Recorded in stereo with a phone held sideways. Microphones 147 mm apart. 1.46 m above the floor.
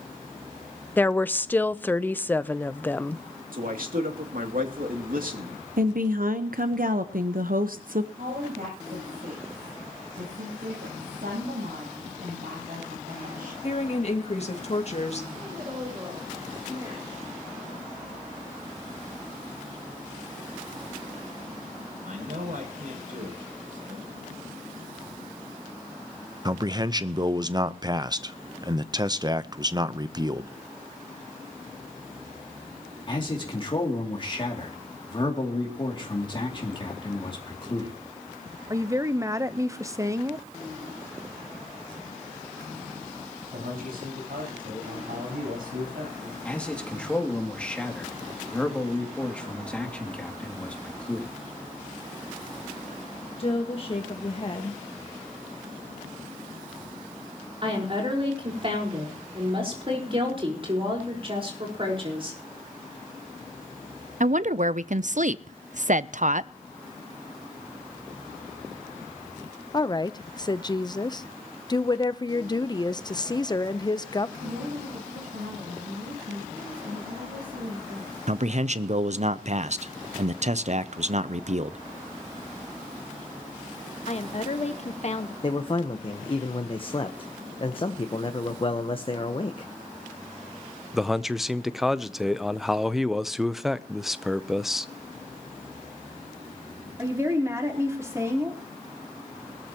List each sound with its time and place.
1.0 s a woman speaking: 10° left (ahead or behind), 0.6 m
3.5 s a man speaking: 75° right (ahead or behind), 2.5 m
5.8 s a woman speaking: 75° right (ahead or behind), 0.9 m
8.1 s a woman speaking: 75° right (ahead or behind), 9 m
13.6 s a woman speaking: 45° left (ahead or behind), 2 m
15.3 s a woman speaking: 30° right (ahead or behind), 6.5 m
22.0 s a man speaking: 65° right (ahead or behind), 7 m
26.4 s a man speaking: 30° right (ahead or behind), 0.7 m
33.1 s a man speaking: 35° left (ahead or behind), 2.5 m
38.7 s a woman speaking: 20° right (ahead or behind), 0.8 m
43.5 s a man speaking: 85° right, 9.5 m
46.5 s a man speaking: 10° left (ahead or behind), 2.5 m
53.4 s a woman speaking: 40° left (ahead or behind), 1.5 m
57.6 s a woman speaking: 40° right (ahead or behind), 4.5 m
64.2 s a woman speaking: 60° right (ahead or behind), 0.6 m
69.7 s a woman speaking: 30° left (ahead or behind), 0.7 m
74.4 s a woman speaking: 80° right, 10 m
78.3 s a man speaking: 50° right (ahead or behind), 0.5 m
84.1 s a woman speaking: 50° left (ahead or behind), 1.3 m
85.4 s a man speaking: 35° left (ahead or behind), 1.0 m
90.9 s a man speaking: centre (ahead or behind), 0.6 m
97.0 s a woman speaking: 20° right (ahead or behind), 3.5 m